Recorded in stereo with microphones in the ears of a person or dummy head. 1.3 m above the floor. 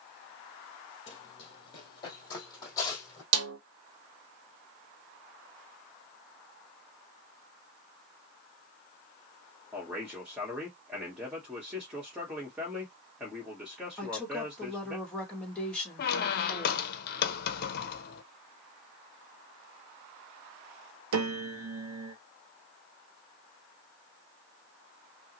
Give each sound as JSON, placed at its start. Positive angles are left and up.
{"t": 1.1, "sound": "running footsteps", "side_deg": 30, "distance_m": 1.7}
{"t": 3.3, "sound": "a snare drum", "side_deg": -55, "distance_m": 1.1}
{"t": 9.7, "sound": "a man speaking", "side_deg": -5, "distance_m": 1.2}
{"t": 14.0, "sound": "a woman speaking", "side_deg": 10, "distance_m": 2.0}
{"t": 16.0, "sound": "a squeak", "side_deg": 55, "distance_m": 0.7}
{"t": 21.1, "sound": "a piano", "side_deg": -85, "distance_m": 1.2}